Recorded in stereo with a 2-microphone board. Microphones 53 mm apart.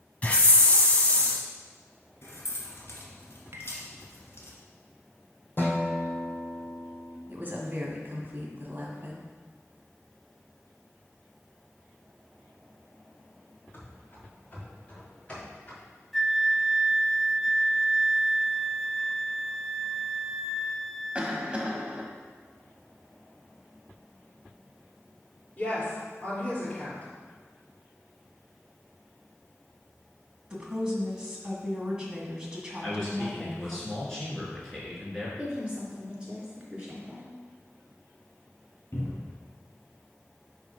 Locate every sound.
0.2 s a hiss: 30° left (ahead or behind), 1.0 m
2.2 s keys jangling: 45° left (ahead or behind), 2.0 m
3.5 s tapping: 50° right (ahead or behind), 0.9 m
5.6 s a guitar: 35° left (ahead or behind), 2.5 m
7.3 s a woman speaking: 40° right (ahead or behind), 1.5 m
13.7 s running footsteps: 30° left (ahead or behind), 3 m; by 15.8 s 20° left (ahead or behind), 5.5 m
16.1 s a flute: 5° left (ahead or behind), 0.7 m
21.1 s a cough: 20° right (ahead or behind), 1.3 m
25.6 s a woman speaking: 25° left (ahead or behind), 3 m
30.5 s a woman speaking: 15° right (ahead or behind), 1.9 m
32.8 s a man speaking: 10° left (ahead or behind), 3.5 m
35.4 s a woman speaking: 15° right (ahead or behind), 3 m
38.9 s a cupboard door: 45° left (ahead or behind), 2.0 m